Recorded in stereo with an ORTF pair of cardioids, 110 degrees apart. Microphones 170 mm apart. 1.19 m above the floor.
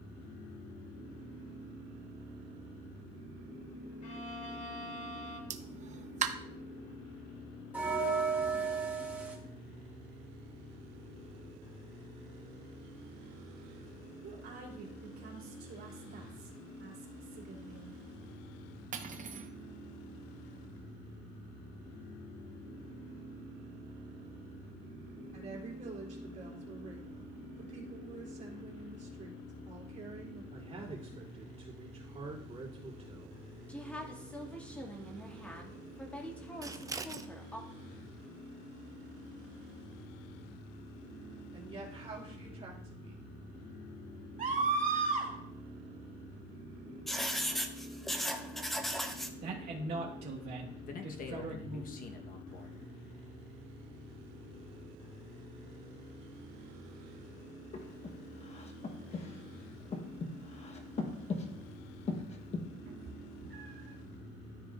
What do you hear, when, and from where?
4.0 s a violin: 45° left, 2 m
5.5 s a pop: 40° right, 0.7 m
7.7 s a bell: 10° right, 2 m
14.2 s a woman speaking: 60° right, 3 m
18.9 s cutlery clinking: 45° right, 1.0 m
25.3 s a woman speaking: 45° right, 3.5 m
30.5 s a man speaking: 40° right, 3.5 m
33.7 s a woman speaking: 5° left, 2.0 m
36.6 s scissors: 20° right, 0.5 m
41.5 s a woman speaking: 35° right, 3.5 m
44.4 s a scream: 45° right, 3.5 m
47.1 s writing: straight ahead, 0.9 m
49.4 s a man speaking: 65° right, 1.9 m
50.9 s a man speaking: 50° left, 1.4 m
57.7 s breathing: 40° left, 1.2 m
62.9 s a cat meowing: 70° right, 1.4 m